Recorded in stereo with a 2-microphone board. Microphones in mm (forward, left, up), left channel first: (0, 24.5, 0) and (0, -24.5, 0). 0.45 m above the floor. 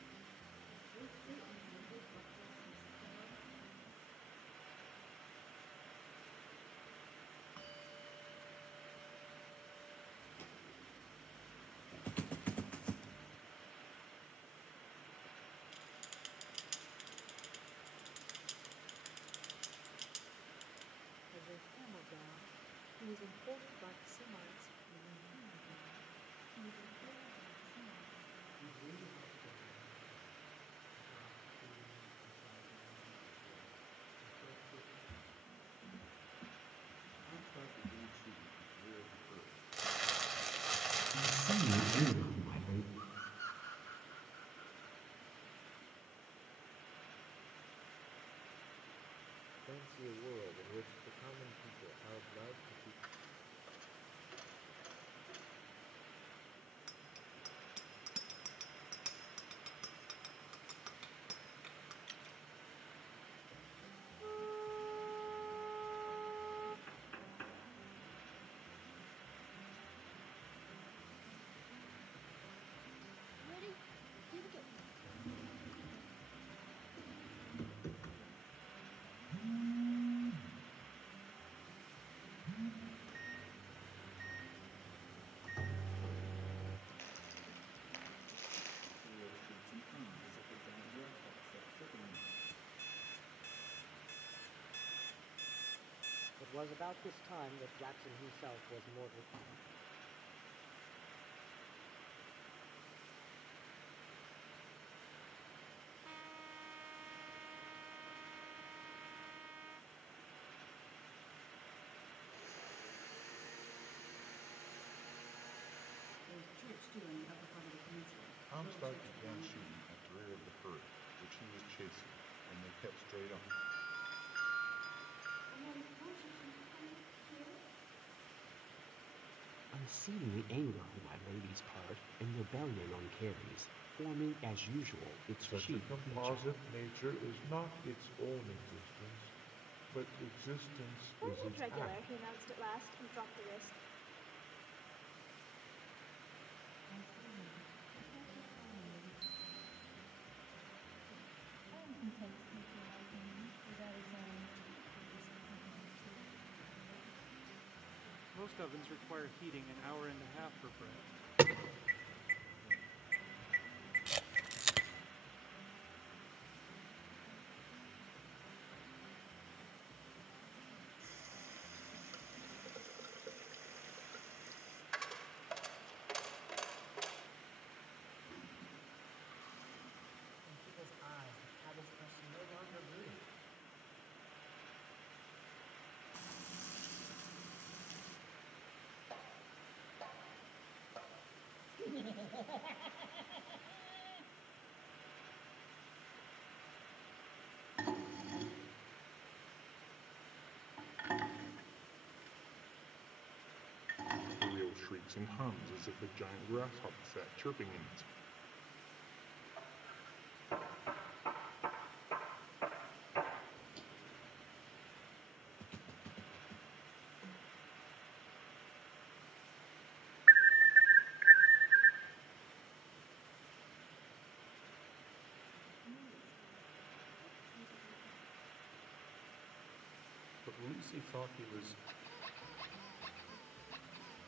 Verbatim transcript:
Swiftly invaded Doctor System. As a camel god, he was enforced by the Semites as a human god. He was enforced by the Semites. He's really hard to imagine a god created inside the image of God. It's so perfect. I thought the D C was really perfect. I see you, my baby. Fancy a world in which the common people held love to people. Ready? Here we go. Hier Schützen A, sekretär Hörforce, Tripping. It was about this time that Jackson himself was mortal. There's church too on the upper part of the peninsula. Comstock began shooting at the rear of the herd, which he was chasing, and they kept straight on. And then won't you keep coming here? Unseemly anger on my lady's part and rebellion on Carrie's, forming as usual its Such chief feature. Such a composite nature is not its own existence, but existence Where's is its regular, act. He announced at last and dropped the wrist. I say, Professor Fowler. I am content to take your afternoon without examining this complimentary bread. Most ovens require heating an hour and a half for bread. People's eyes, the cabbage question no longer loomed. The wheel shrieks and hums as if a giant grasshopper sat chirping in it. But Lucy thought he was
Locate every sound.
0.9 s a woman speaking: 65° left (ahead or behind), 6 m
7.6 s a bell: 30° left (ahead or behind), 1.0 m
10.2 s footsteps: 50° left (ahead or behind), 2.5 m; by 13.4 s 15° left (ahead or behind), 0.9 m
15.7 s typing on a keyboard: 15° right (ahead or behind), 1.2 m
21.3 s a woman speaking: 10° right (ahead or behind), 1.1 m
24.9 s a woman speaking: 80° left, 6.5 m
28.6 s a man speaking: 45° left (ahead or behind), 6 m
35.1 s footsteps: 60° left (ahead or behind), 0.8 m; by 38.0 s 35° left (ahead or behind), 2.5 m
37.2 s a man speaking: 70° left (ahead or behind), 5 m
39.7 s crumpling: centre (ahead or behind), 1.7 m
41.1 s a woman speaking: 75° left (ahead or behind), 4.5 m
43.0 s a scream: 70° left (ahead or behind), 7.5 m
49.7 s a man speaking: 40° right (ahead or behind), 1.1 m
53.0 s a dropped coin: 25° right (ahead or behind), 2 m
56.9 s a bicycle bell: 10° right (ahead or behind), 3 m
62.1 s dripping: 5° left (ahead or behind), 3.5 m
64.2 s a flute: 20° right (ahead or behind), 1.5 m
66.9 s knocking: 40° left (ahead or behind), 5 m
73.4 s a child speaking: 20° right (ahead or behind), 0.9 m
74.8 s a drawer: 80° left, 3 m
79.3 s a phone buzzing: 70° left (ahead or behind), 5 m
82.8 s a microwave: 10° right (ahead or behind), 0.7 m
86.9 s a crack: 60° left (ahead or behind), 7.5 m
89.0 s a man speaking: 65° left (ahead or behind), 6 m
92.1 s an alarm clock: 55° left (ahead or behind), 0.6 m
96.4 s a man speaking: 20° right (ahead or behind), 0.8 m
99.3 s a thud: 30° left (ahead or behind), 10 m
106.0 s a trumpet: 30° right (ahead or behind), 1.0 m
112.2 s a blender: 75° left (ahead or behind), 5.5 m
116.3 s a woman speaking: 35° left (ahead or behind), 4 m
118.5 s a man speaking: 20° right (ahead or behind), 1.5 m
123.5 s a doorbell: 15° left (ahead or behind), 7 m
125.5 s a woman speaking: 20° right (ahead or behind), 4 m
129.7 s a woman speaking: 30° right (ahead or behind), 0.8 m
135.4 s a man speaking: 40° left (ahead or behind), 1.7 m
141.2 s a woman speaking: 35° right (ahead or behind), 1.4 m
146.9 s a woman speaking: 45° left (ahead or behind), 4.5 m
149.2 s a chime: 5° right (ahead or behind), 2 m
151.7 s a woman speaking: 50° right (ahead or behind), 2.5 m
158.3 s a man speaking: 20° right (ahead or behind), 0.7 m
161.4 s an alarm: 45° right (ahead or behind), 1.0 m
164.1 s a camera shutter: 10° right (ahead or behind), 1.3 m
171.0 s a running tap: 60° right (ahead or behind), 1.4 m
174.9 s a dropped coin: 15° left (ahead or behind), 0.5 m
178.3 s a toilet flushing: 65° left (ahead or behind), 3 m
180.5 s a man speaking: 40° right (ahead or behind), 2.5 m
186.1 s frying: 50° left (ahead or behind), 4.5 m
189.1 s tapping: 30° left (ahead or behind), 6.5 m
191.8 s laughter: 30° left (ahead or behind), 2.5 m
197.8 s dishes clattering: 35° right (ahead or behind), 2.5 m
204.4 s a man speaking: 20° right (ahead or behind), 1.3 m
209.6 s hammering: 85° left, 4 m
213.6 s footsteps: 30° right (ahead or behind), 0.7 m; by 217.0 s 35° left (ahead or behind), 3.5 m
217.2 s a snare drum: 75° right (ahead or behind), 1.8 m
220.3 s an alarm: 45° right (ahead or behind), 0.6 m
225.5 s a woman speaking: 70° left (ahead or behind), 4.5 m
230.5 s a man speaking: 30° right (ahead or behind), 1.6 m
231.9 s a squeak: 60° left (ahead or behind), 2.5 m